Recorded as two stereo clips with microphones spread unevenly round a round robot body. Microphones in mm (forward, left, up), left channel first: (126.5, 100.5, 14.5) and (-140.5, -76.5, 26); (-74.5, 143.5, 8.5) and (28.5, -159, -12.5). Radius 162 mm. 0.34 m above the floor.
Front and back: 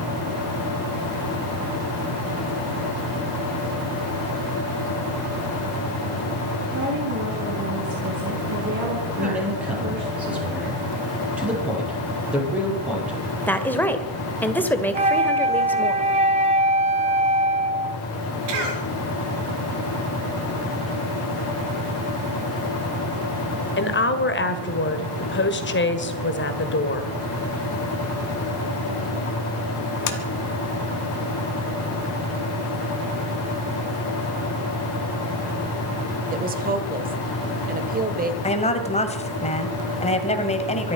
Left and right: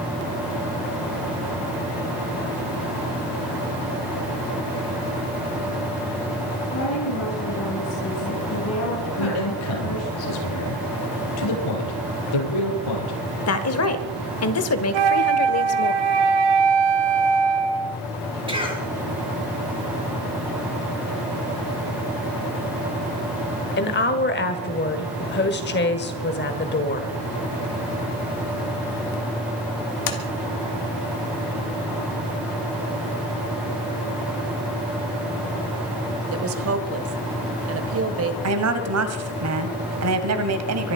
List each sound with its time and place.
6.7 s a woman speaking: 155° left, 4.5 m
9.2 s a man speaking: 125° left, 8.5 m
13.5 s a woman speaking: 110° left, 1.5 m
14.9 s a flute: 75° right, 0.8 m
18.5 s a cough: 145° right, 6 m
23.8 s a woman speaking: 60° left, 1.7 m
30.1 s tapping: 75° left, 1.7 m
36.3 s a woman speaking: 90° right, 1.3 m
38.4 s a woman speaking: 35° right, 1.9 m